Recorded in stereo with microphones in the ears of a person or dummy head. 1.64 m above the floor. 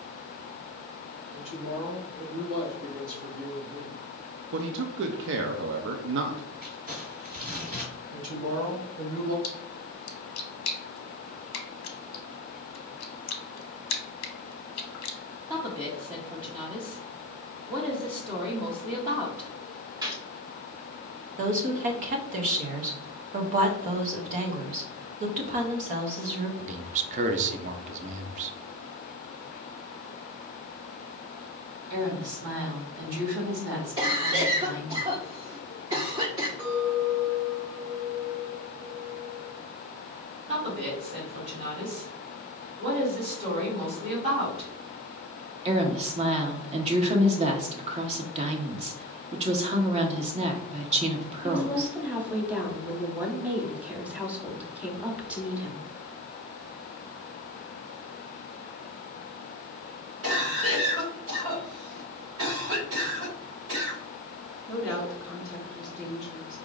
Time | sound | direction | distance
1.3 | a woman speaking | 40° right (ahead or behind) | 2.5 m
4.5 | a man speaking | 70° right (ahead or behind) | 0.5 m
6.6 | crumpling | 40° right (ahead or behind) | 2 m
8.1 | a woman speaking | 80° right | 2 m
9.4 | a splash | 70° left (ahead or behind) | 1.0 m
15.5 | a woman speaking | 15° right (ahead or behind) | 0.8 m
20.0 | a gunshot | 20° right (ahead or behind) | 0.9 m
21.4 | a woman speaking | 45° right (ahead or behind) | 0.7 m
26.6 | a man speaking | 40° right (ahead or behind) | 0.6 m
31.9 | a woman speaking | 80° right | 1.9 m
34.0 | a cough | 20° right (ahead or behind) | 0.7 m
36.6 | a clink | 20° right (ahead or behind) | 2.5 m
40.5 | a woman speaking | 40° right (ahead or behind) | 2.5 m
45.6 | a woman speaking | 35° right (ahead or behind) | 1.0 m
51.4 | a woman speaking | 5° right (ahead or behind) | 1.3 m
60.2 | a cough | 75° right (ahead or behind) | 2 m
64.7 | a woman speaking | centre (ahead or behind) | 1.2 m